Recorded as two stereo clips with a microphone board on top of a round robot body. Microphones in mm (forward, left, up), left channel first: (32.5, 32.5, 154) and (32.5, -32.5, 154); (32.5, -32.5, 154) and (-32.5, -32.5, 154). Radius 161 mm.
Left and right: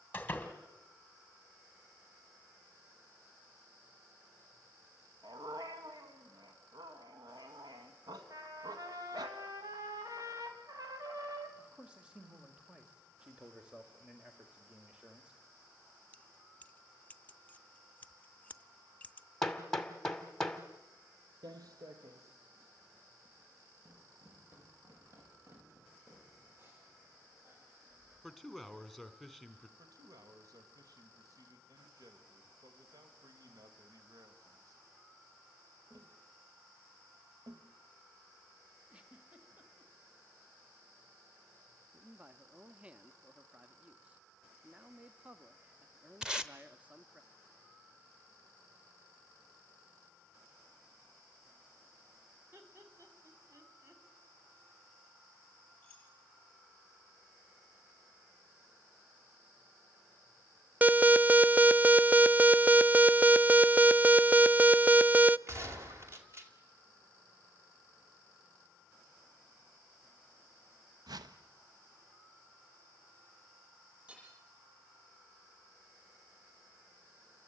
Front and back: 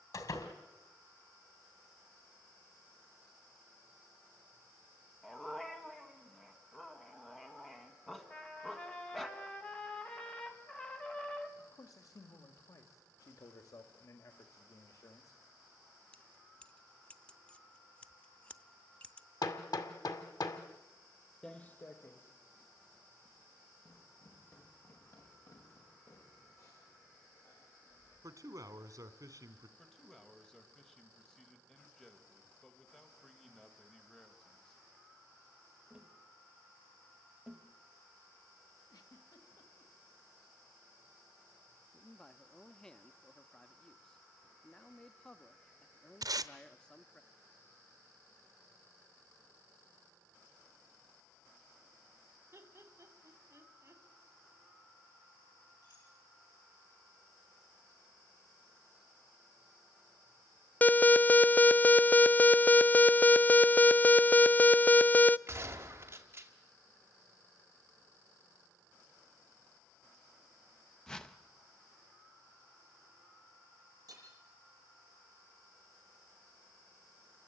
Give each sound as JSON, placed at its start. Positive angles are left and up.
{"t": 0.1, "sound": "a door slam", "azimuth_deg": 20, "distance_m": 3.0}
{"t": 5.2, "sound": "a dog barking", "azimuth_deg": -85, "distance_m": 2.0}
{"t": 8.3, "sound": "a trumpet", "azimuth_deg": -75, "distance_m": 3.0}
{"t": 11.6, "sound": "a man speaking", "azimuth_deg": -15, "distance_m": 1.9}
{"t": 16.1, "sound": "keys jangling", "azimuth_deg": 55, "distance_m": 0.9}
{"t": 19.4, "sound": "hammering", "azimuth_deg": 10, "distance_m": 2.0}
{"t": 21.4, "sound": "footsteps", "azimuth_deg": -80, "distance_m": 0.7}
{"t": 28.2, "sound": "a man speaking", "azimuth_deg": 180, "distance_m": 1.6}
{"t": 29.8, "sound": "a man speaking", "azimuth_deg": -80, "distance_m": 2.5}
{"t": 35.9, "sound": "tapping", "azimuth_deg": -100, "distance_m": 2.0}
{"t": 38.9, "sound": "a giggle", "azimuth_deg": -20, "distance_m": 2.0}
{"t": 41.9, "sound": "a man speaking", "azimuth_deg": -60, "distance_m": 0.9}
{"t": 46.2, "sound": "tape being pulled", "azimuth_deg": -170, "distance_m": 1.1}
{"t": 52.5, "sound": "laughter", "azimuth_deg": -130, "distance_m": 3.0}
{"t": 55.8, "sound": "keys jangling", "azimuth_deg": 20, "distance_m": 8.5}
{"t": 60.8, "sound": "an alarm", "azimuth_deg": -45, "distance_m": 0.6}
{"t": 65.5, "sound": "a gunshot", "azimuth_deg": -130, "distance_m": 2.5}
{"t": 71.1, "sound": "a whoosh", "azimuth_deg": -80, "distance_m": 1.1}
{"t": 74.1, "sound": "hammering", "azimuth_deg": -160, "distance_m": 9.0}